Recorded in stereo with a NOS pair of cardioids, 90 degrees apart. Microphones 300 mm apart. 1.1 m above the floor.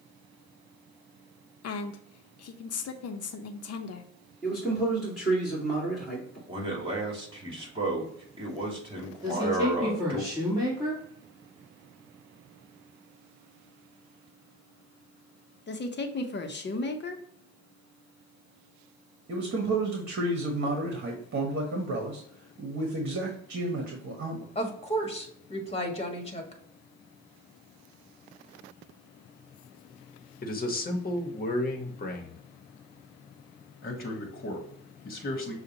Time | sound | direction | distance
1.6 | a woman speaking | 55° left | 0.9 m
4.4 | a man speaking | straight ahead | 2 m
6.5 | a man speaking | 15° right | 2.5 m
9.2 | a woman speaking | 10° right | 2.5 m
15.7 | a woman speaking | 40° left | 1.0 m
19.3 | a man speaking | 40° right | 1.4 m
24.6 | a woman speaking | 20° left | 1.7 m
30.4 | a man speaking | 30° left | 1.3 m
33.8 | a man speaking | 30° left | 1.5 m